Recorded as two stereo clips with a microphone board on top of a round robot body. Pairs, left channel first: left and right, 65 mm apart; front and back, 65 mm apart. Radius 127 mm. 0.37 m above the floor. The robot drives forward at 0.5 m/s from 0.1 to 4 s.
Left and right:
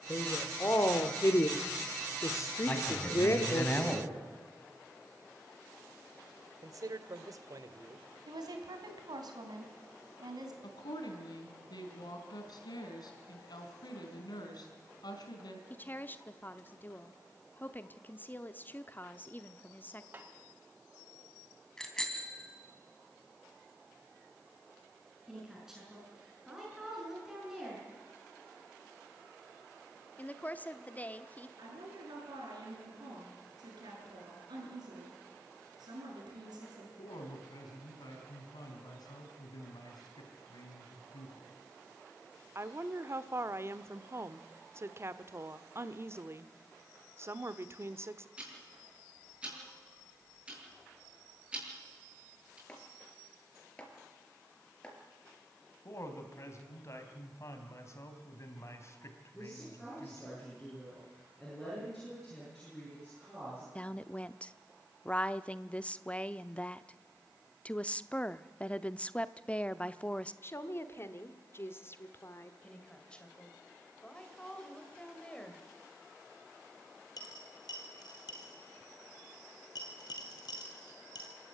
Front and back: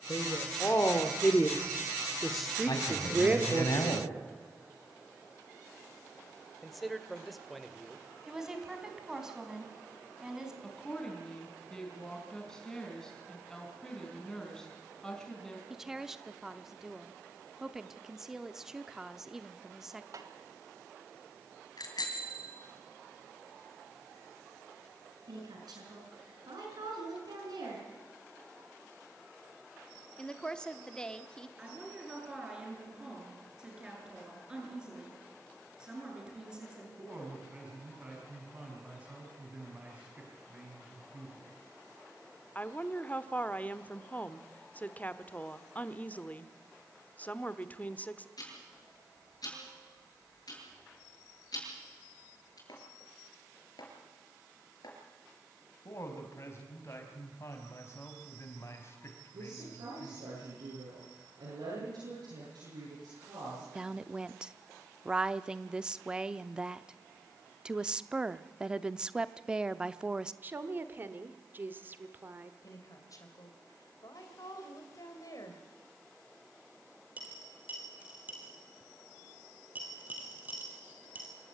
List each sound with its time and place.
0.1 s a woman speaking: 40° left, 1.8 m; by 3.7 s 125° left, 1.5 m
2.7 s a man speaking: 25° left, 4.5 m
6.6 s a man speaking: 90° right, 1.9 m
8.3 s a woman speaking: 100° right, 4 m
10.6 s a woman speaking: 80° left, 4 m
15.7 s a woman speaking: 105° left, 1.0 m
20.1 s a snare drum: 150° right, 1.9 m
21.8 s a bicycle bell: 10° left, 3 m
25.3 s a woman speaking: 175° right, 6.5 m
30.2 s a woman speaking: 60° left, 1.5 m
31.6 s a woman speaking: 105° right, 8 m
37.0 s a woman speaking: 110° left, 4 m
42.5 s a woman speaking: 60° right, 1.2 m
48.4 s ticking: 20° right, 7.5 m
52.7 s chopping: 15° left, 4.5 m
55.9 s a woman speaking: 45° left, 3.5 m
59.3 s a woman speaking: 175° left, 9.5 m
63.8 s a woman speaking: 125° left, 0.8 m
70.4 s a woman speaking: 130° left, 1.4 m
72.6 s a woman speaking: 15° left, 3 m
77.2 s a dropped coin: 115° left, 2.5 m